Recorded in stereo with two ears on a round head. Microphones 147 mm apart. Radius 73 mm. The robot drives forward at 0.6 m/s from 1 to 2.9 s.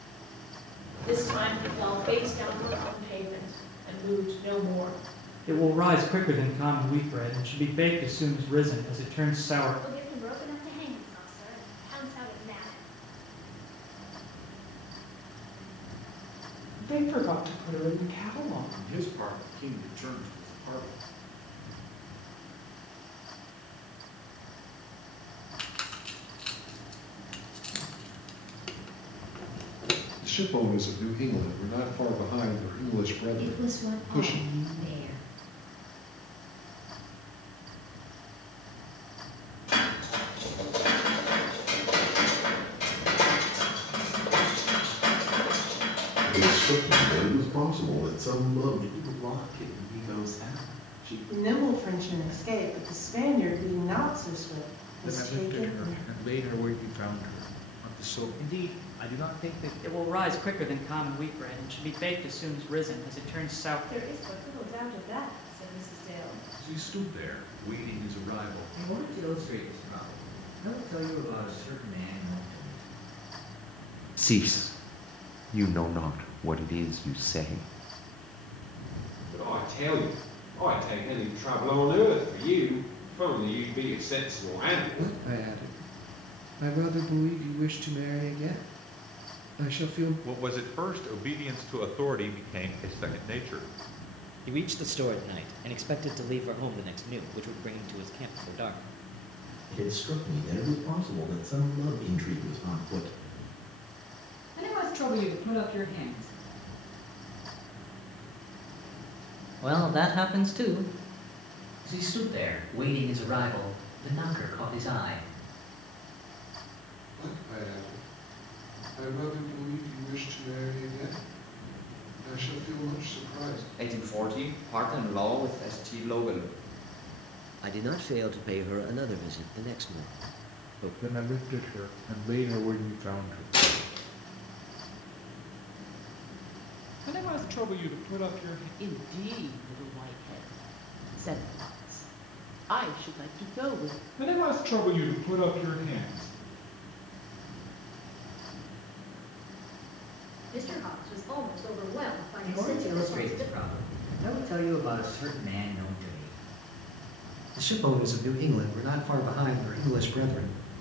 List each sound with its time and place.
1.0 s a woman speaking: 40° right (ahead or behind), 5 m; by 5.0 s 45° right (ahead or behind), 4 m
5.5 s a man speaking: 20° right (ahead or behind), 1.3 m
9.8 s a woman speaking: 15° right (ahead or behind), 3 m
16.8 s a woman speaking: 30° left (ahead or behind), 2.5 m
18.7 s a man speaking: 85° right, 2 m
25.6 s a squeak: 5° left (ahead or behind), 0.6 m
30.2 s a man speaking: 60° left (ahead or behind), 1.7 m
33.4 s a woman speaking: 45° right (ahead or behind), 1.9 m
39.7 s dishes clattering: 45° left (ahead or behind), 3 m
46.3 s a man speaking: 15° right (ahead or behind), 4 m
48.9 s a woman speaking: 20° right (ahead or behind), 3.5 m
51.3 s a woman speaking: 15° right (ahead or behind), 3.5 m
55.0 s a man speaking: 80° left, 0.9 m
58.4 s a man speaking: 60° left (ahead or behind), 0.6 m
59.8 s a man speaking: 5° left (ahead or behind), 1.7 m
63.9 s a woman speaking: 40° right (ahead or behind), 4.5 m
66.6 s a man speaking: 70° right (ahead or behind), 1.4 m
68.7 s a man speaking: 85° right, 1.7 m
74.2 s a man speaking: 10° left (ahead or behind), 0.7 m
79.3 s a man speaking: 10° left (ahead or behind), 3 m
85.0 s a man speaking: 55° right (ahead or behind), 0.6 m
90.2 s a man speaking: 10° right (ahead or behind), 0.9 m
94.5 s a man speaking: 45° right (ahead or behind), 0.7 m
99.7 s a man speaking: 10° right (ahead or behind), 5 m
104.6 s a man speaking: 65° left (ahead or behind), 1.6 m
109.6 s a man speaking: 5° right (ahead or behind), 1.1 m
111.8 s a man speaking: 30° right (ahead or behind), 2.5 m
117.2 s a man speaking: 20° right (ahead or behind), 4 m
123.8 s a man speaking: centre (ahead or behind), 2.5 m
127.6 s a man speaking: 60° right (ahead or behind), 0.5 m
131.0 s a man speaking: 20° right (ahead or behind), 0.6 m
133.5 s tearing paper: 30° left (ahead or behind), 1.2 m
137.1 s a man speaking: 45° left (ahead or behind), 1.0 m
138.8 s a woman speaking: 10° right (ahead or behind), 1.1 m
144.2 s a man speaking: 40° left (ahead or behind), 1.7 m
150.5 s a woman speaking: 5° right (ahead or behind), 2.5 m
152.4 s a man speaking: 15° right (ahead or behind), 3 m
157.6 s a man speaking: 80° right, 1.4 m